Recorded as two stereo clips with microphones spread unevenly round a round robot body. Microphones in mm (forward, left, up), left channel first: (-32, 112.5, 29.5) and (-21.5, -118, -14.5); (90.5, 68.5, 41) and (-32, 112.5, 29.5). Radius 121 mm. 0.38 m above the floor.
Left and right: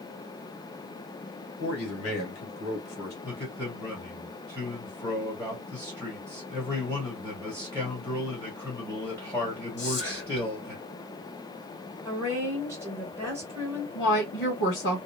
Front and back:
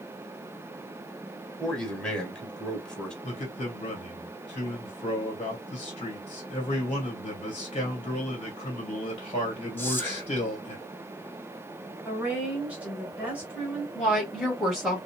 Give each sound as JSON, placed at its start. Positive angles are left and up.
{"t": 1.6, "sound": "a man speaking", "azimuth_deg": 65, "distance_m": 1.9}
{"t": 3.2, "sound": "a man speaking", "azimuth_deg": -5, "distance_m": 1.4}
{"t": 9.8, "sound": "whispering", "azimuth_deg": 55, "distance_m": 1.9}
{"t": 12.1, "sound": "a woman speaking", "azimuth_deg": -135, "distance_m": 1.6}
{"t": 13.9, "sound": "a woman speaking", "azimuth_deg": 80, "distance_m": 1.6}